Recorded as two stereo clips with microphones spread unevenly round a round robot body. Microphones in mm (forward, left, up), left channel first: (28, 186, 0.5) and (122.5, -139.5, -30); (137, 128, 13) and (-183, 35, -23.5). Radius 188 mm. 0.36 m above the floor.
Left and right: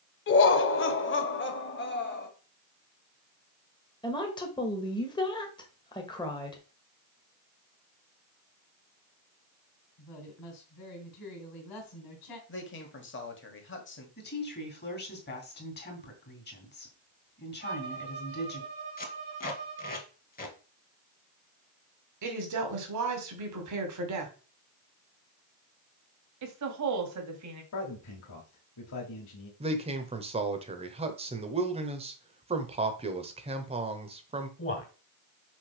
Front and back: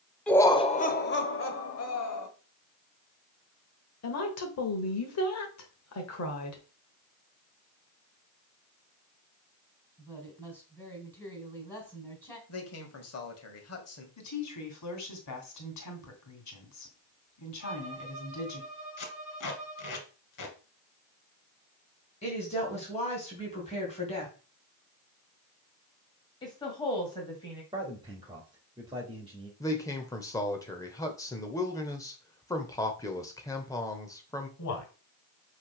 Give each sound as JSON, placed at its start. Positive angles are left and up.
{"t": 0.3, "sound": "laughter", "azimuth_deg": 115, "distance_m": 1.0}
{"t": 4.0, "sound": "a woman speaking", "azimuth_deg": 30, "distance_m": 1.5}
{"t": 10.0, "sound": "a woman speaking", "azimuth_deg": 105, "distance_m": 3.0}
{"t": 12.5, "sound": "a man speaking", "azimuth_deg": 55, "distance_m": 2.0}
{"t": 14.2, "sound": "a woman speaking", "azimuth_deg": 50, "distance_m": 2.5}
{"t": 17.6, "sound": "a violin", "azimuth_deg": -80, "distance_m": 3.5}
{"t": 19.0, "sound": "tape being pulled", "azimuth_deg": 40, "distance_m": 2.0}
{"t": 22.2, "sound": "a woman speaking", "azimuth_deg": -60, "distance_m": 2.5}
{"t": 26.4, "sound": "a woman speaking", "azimuth_deg": -65, "distance_m": 2.0}
{"t": 27.7, "sound": "a man speaking", "azimuth_deg": 130, "distance_m": 1.6}
{"t": 29.6, "sound": "a man speaking", "azimuth_deg": -65, "distance_m": 0.9}
{"t": 34.6, "sound": "a man speaking", "azimuth_deg": 50, "distance_m": 3.0}